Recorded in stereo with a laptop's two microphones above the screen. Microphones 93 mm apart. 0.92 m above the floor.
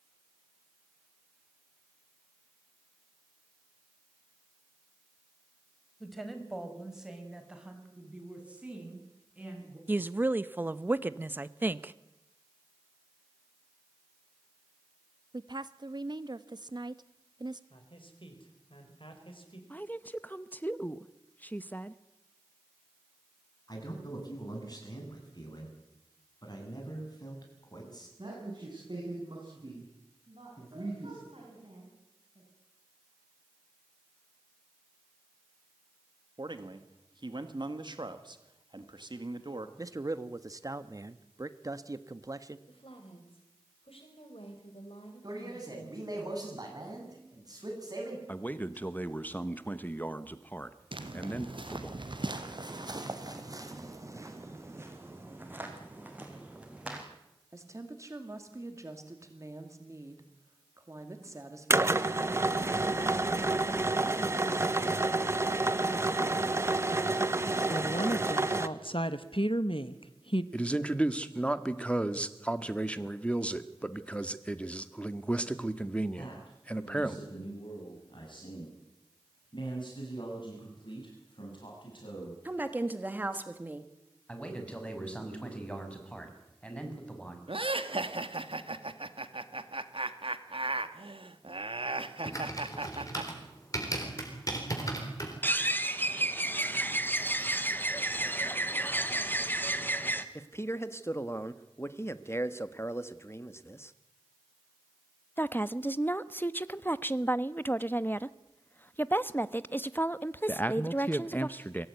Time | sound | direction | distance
6.0 | a woman speaking | centre (ahead or behind) | 4 m
9.9 | a woman speaking | 20° right (ahead or behind) | 0.9 m
15.3 | a woman speaking | 50° right (ahead or behind) | 0.8 m
17.7 | a man speaking | 65° left (ahead or behind) | 5.5 m
19.7 | a woman speaking | 20° left (ahead or behind) | 0.6 m
23.7 | a man speaking | 45° left (ahead or behind) | 8 m
28.2 | a man speaking | 55° right (ahead or behind) | 9 m
30.3 | a woman speaking | 80° right | 6.5 m
36.4 | a man speaking | 55° right (ahead or behind) | 1.8 m
39.8 | a man speaking | 40° right (ahead or behind) | 1.4 m
42.7 | a woman speaking | 85° left | 3.5 m
45.2 | a man speaking | 45° right (ahead or behind) | 8.5 m
48.3 | a man speaking | 20° left (ahead or behind) | 1.0 m
50.9 | footsteps | 65° right (ahead or behind) | 2.0 m
57.5 | a woman speaking | 35° right (ahead or behind) | 2.5 m
61.7 | a drill | 30° right (ahead or behind) | 0.9 m
67.7 | a woman speaking | 70° left (ahead or behind) | 0.8 m
70.5 | a man speaking | 10° left (ahead or behind) | 1.5 m
76.2 | a man speaking | 60° left (ahead or behind) | 7.5 m
82.5 | a woman speaking | 20° right (ahead or behind) | 1.4 m
84.3 | a man speaking | 10° left (ahead or behind) | 6 m
87.5 | laughter | 75° right (ahead or behind) | 1.6 m
92.2 | typing on a keyboard | 35° left (ahead or behind) | 4 m
95.4 | a bird | 20° left (ahead or behind) | 1.0 m
100.3 | a man speaking | 25° left (ahead or behind) | 1.3 m
105.4 | a woman speaking | 20° left (ahead or behind) | 0.9 m
110.5 | a man speaking | 20° left (ahead or behind) | 0.7 m